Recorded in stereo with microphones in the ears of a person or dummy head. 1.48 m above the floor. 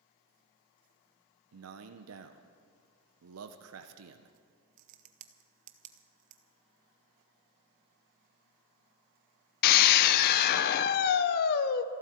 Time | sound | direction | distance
1.5 | a man speaking | 85° right | 0.8 m
4.8 | a crack | 45° right (ahead or behind) | 0.8 m
9.6 | a scream | 55° left (ahead or behind) | 1.0 m